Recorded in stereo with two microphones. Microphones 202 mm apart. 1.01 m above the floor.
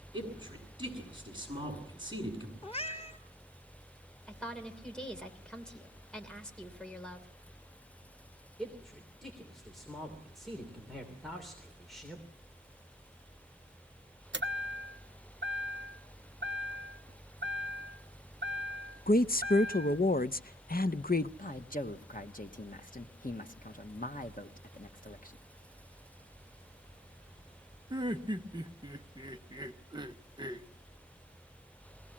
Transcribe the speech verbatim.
It was ridiculously small and conceited. I thought in a few days I could come to you and ask you for your love. It was ridiculously small and conceited compared with our stately ship. Great spiritual rewards and great... By Jove, cried J T Maston. He must count on my vote at the next election.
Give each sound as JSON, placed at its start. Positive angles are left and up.
{"t": 0.1, "sound": "a man speaking", "side_deg": -25, "distance_m": 8.5}
{"t": 2.6, "sound": "a cat meowing", "side_deg": 30, "distance_m": 1.6}
{"t": 4.3, "sound": "a woman speaking", "side_deg": 5, "distance_m": 3.0}
{"t": 8.6, "sound": "a man speaking", "side_deg": 0, "distance_m": 3.0}
{"t": 14.3, "sound": "a chime", "side_deg": -60, "distance_m": 0.9}
{"t": 19.1, "sound": "a woman speaking", "side_deg": 45, "distance_m": 0.6}
{"t": 21.4, "sound": "a man speaking", "side_deg": 45, "distance_m": 1.2}
{"t": 27.9, "sound": "laughter", "side_deg": -20, "distance_m": 1.1}